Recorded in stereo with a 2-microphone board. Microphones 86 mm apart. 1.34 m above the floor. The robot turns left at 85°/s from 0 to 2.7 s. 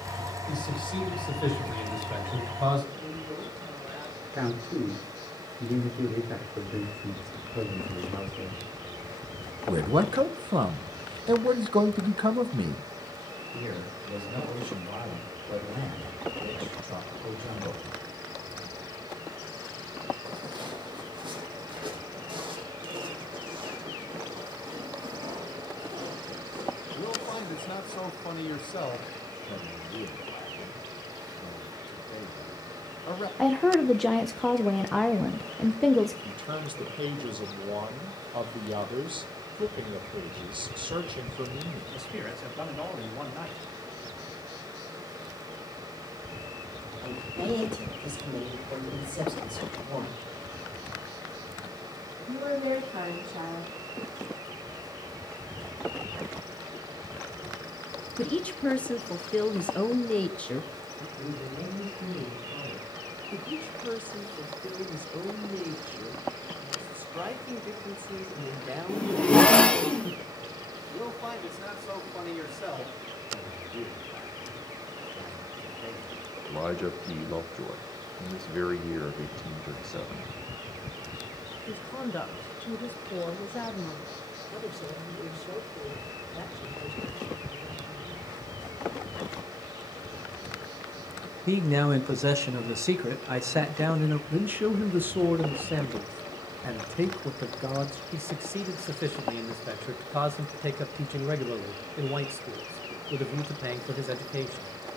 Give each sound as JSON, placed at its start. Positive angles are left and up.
{"t": 0.5, "sound": "a man speaking", "azimuth_deg": 130, "distance_m": 4.0}
{"t": 2.9, "sound": "a woman speaking", "side_deg": -50, "distance_m": 5.0}
{"t": 4.3, "sound": "a man speaking", "side_deg": -35, "distance_m": 4.0}
{"t": 9.7, "sound": "a man speaking", "side_deg": -65, "distance_m": 1.0}
{"t": 13.5, "sound": "a man speaking", "side_deg": -80, "distance_m": 5.5}
{"t": 20.2, "sound": "footsteps", "side_deg": -60, "distance_m": 3.5}
{"t": 26.9, "sound": "a man speaking", "side_deg": 70, "distance_m": 1.5}
{"t": 33.4, "sound": "a woman speaking", "side_deg": 0, "distance_m": 0.8}
{"t": 36.2, "sound": "a man speaking", "side_deg": -70, "distance_m": 1.7}
{"t": 41.9, "sound": "a man speaking", "side_deg": -5, "distance_m": 3.0}
{"t": 47.0, "sound": "a man speaking", "side_deg": -60, "distance_m": 6.5}
{"t": 52.3, "sound": "a woman speaking", "side_deg": -90, "distance_m": 9.0}
{"t": 58.2, "sound": "a woman speaking", "side_deg": 15, "distance_m": 0.9}
{"t": 61.2, "sound": "a man speaking", "side_deg": -70, "distance_m": 7.5}
{"t": 63.3, "sound": "a woman speaking", "side_deg": -20, "distance_m": 1.8}
{"t": 68.9, "sound": "a zipper", "side_deg": 10, "distance_m": 1.0}
{"t": 70.9, "sound": "a man speaking", "side_deg": 5, "distance_m": 3.5}
{"t": 76.5, "sound": "a man speaking", "side_deg": 5, "distance_m": 1.1}
{"t": 81.7, "sound": "a woman speaking", "side_deg": 20, "distance_m": 1.2}
{"t": 84.5, "sound": "a man speaking", "side_deg": 0, "distance_m": 4.5}
{"t": 91.5, "sound": "a man speaking", "side_deg": -35, "distance_m": 1.2}
{"t": 94.3, "sound": "a man speaking", "side_deg": -25, "distance_m": 1.3}
{"t": 98.1, "sound": "a man speaking", "side_deg": -30, "distance_m": 1.1}